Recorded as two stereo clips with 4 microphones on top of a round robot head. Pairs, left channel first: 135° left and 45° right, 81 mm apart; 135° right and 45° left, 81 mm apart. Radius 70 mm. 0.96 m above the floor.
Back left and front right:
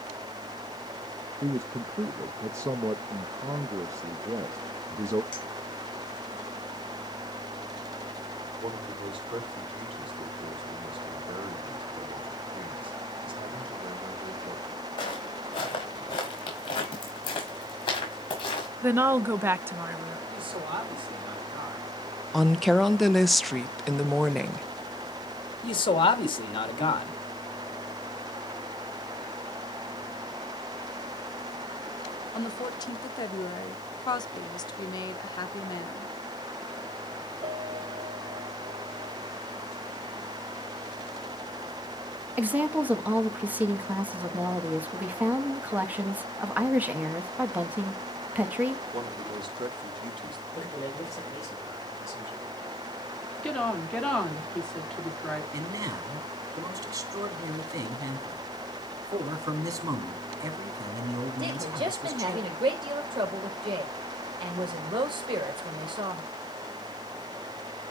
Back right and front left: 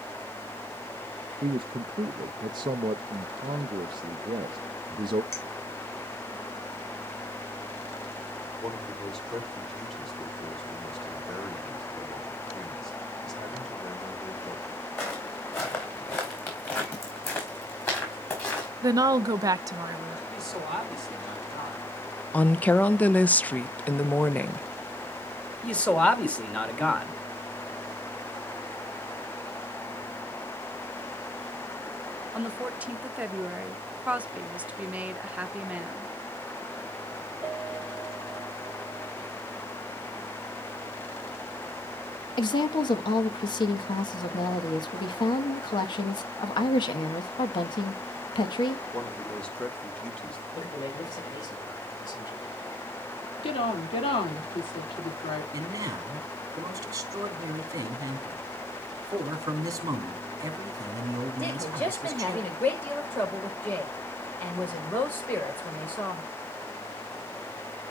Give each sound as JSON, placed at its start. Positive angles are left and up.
{"t": 1.4, "sound": "a man speaking", "azimuth_deg": 10, "distance_m": 0.6}
{"t": 5.3, "sound": "a clink", "azimuth_deg": 160, "distance_m": 5.5}
{"t": 8.6, "sound": "a man speaking", "azimuth_deg": -50, "distance_m": 4.0}
{"t": 15.0, "sound": "footsteps", "azimuth_deg": 160, "distance_m": 4.5}
{"t": 18.8, "sound": "a woman speaking", "azimuth_deg": 10, "distance_m": 0.6}
{"t": 20.3, "sound": "a man speaking", "azimuth_deg": -55, "distance_m": 4.0}
{"t": 22.3, "sound": "a woman speaking", "azimuth_deg": -135, "distance_m": 0.7}
{"t": 25.6, "sound": "a man speaking", "azimuth_deg": 150, "distance_m": 1.9}
{"t": 32.3, "sound": "a woman speaking", "azimuth_deg": 115, "distance_m": 0.9}
{"t": 37.4, "sound": "a piano", "azimuth_deg": -20, "distance_m": 1.2}
{"t": 42.4, "sound": "a woman speaking", "azimuth_deg": -115, "distance_m": 1.4}
{"t": 48.9, "sound": "a man speaking", "azimuth_deg": -60, "distance_m": 2.0}
{"t": 50.5, "sound": "a man speaking", "azimuth_deg": -175, "distance_m": 5.0}
{"t": 53.4, "sound": "a woman speaking", "azimuth_deg": -145, "distance_m": 2.5}
{"t": 55.5, "sound": "a man speaking", "azimuth_deg": -5, "distance_m": 2.5}
{"t": 61.4, "sound": "a woman speaking", "azimuth_deg": -70, "distance_m": 4.0}